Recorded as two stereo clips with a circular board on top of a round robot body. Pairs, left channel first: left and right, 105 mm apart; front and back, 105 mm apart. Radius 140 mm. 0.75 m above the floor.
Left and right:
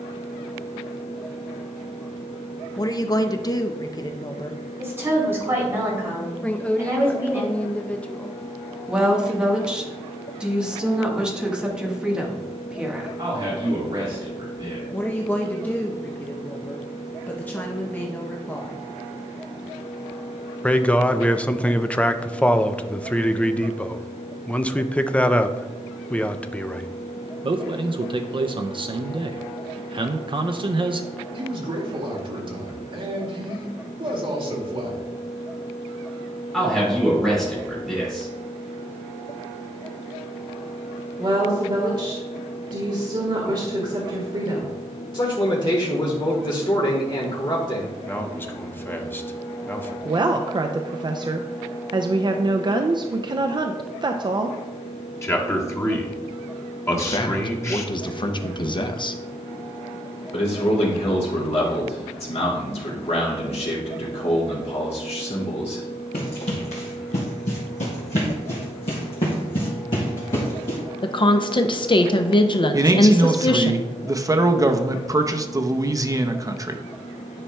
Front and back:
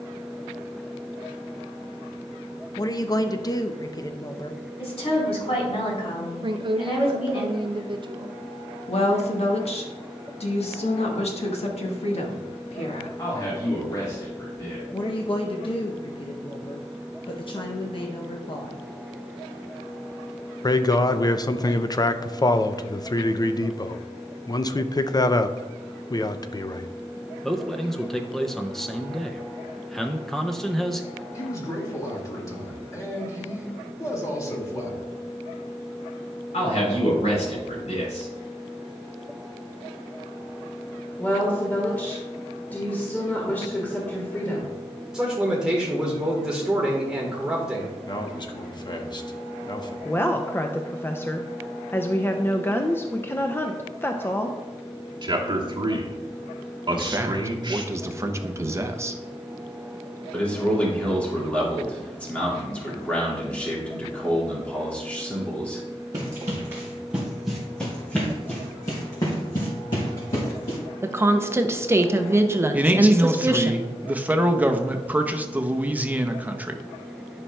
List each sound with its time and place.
2.8 s a woman speaking: 45° left, 0.7 m
4.8 s a woman speaking: 25° right, 3 m
6.4 s a woman speaking: 165° left, 0.8 m
8.9 s a woman speaking: 10° right, 1.4 m
13.2 s a man speaking: 50° right, 1.7 m
14.9 s a woman speaking: 20° left, 0.8 m
20.6 s a man speaking: 20° left, 0.6 m
27.4 s a man speaking: 85° right, 0.6 m
31.3 s a man speaking: 55° right, 2 m
36.5 s a man speaking: straight ahead, 3.5 m
41.2 s a woman speaking: 65° right, 1.5 m
45.1 s a man speaking: 100° left, 1.4 m
48.1 s a man speaking: 25° left, 1.0 m
50.0 s a woman speaking: 65° right, 0.6 m
55.2 s a man speaking: 145° left, 1.4 m
56.9 s a man speaking: 120° left, 0.8 m
60.3 s a man speaking: 75° left, 2 m
66.1 s running footsteps: 120° left, 1.9 m; by 70.8 s 35° left, 3 m
71.0 s a woman speaking: 115° left, 0.6 m
72.7 s a man speaking: 115° right, 0.8 m